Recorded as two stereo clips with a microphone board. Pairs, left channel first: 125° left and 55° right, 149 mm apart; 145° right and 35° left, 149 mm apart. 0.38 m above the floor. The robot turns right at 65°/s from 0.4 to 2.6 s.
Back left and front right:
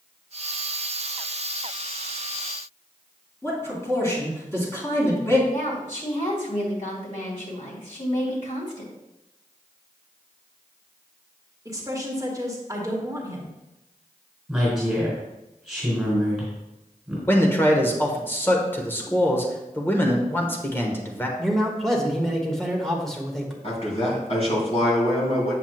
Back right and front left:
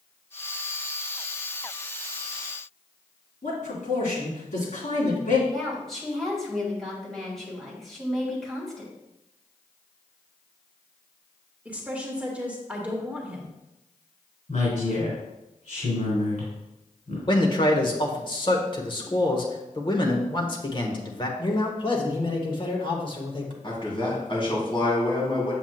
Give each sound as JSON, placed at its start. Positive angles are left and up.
{"t": 3.4, "sound": "a man speaking", "azimuth_deg": -165, "distance_m": 3.0}
{"t": 5.5, "sound": "a woman speaking", "azimuth_deg": 125, "distance_m": 2.5}
{"t": 11.7, "sound": "a woman speaking", "azimuth_deg": -35, "distance_m": 1.3}
{"t": 14.5, "sound": "a woman speaking", "azimuth_deg": -140, "distance_m": 3.0}
{"t": 17.3, "sound": "a man speaking", "azimuth_deg": -170, "distance_m": 1.1}
{"t": 21.4, "sound": "a man speaking", "azimuth_deg": -150, "distance_m": 1.3}
{"t": 23.6, "sound": "a man speaking", "azimuth_deg": 165, "distance_m": 3.0}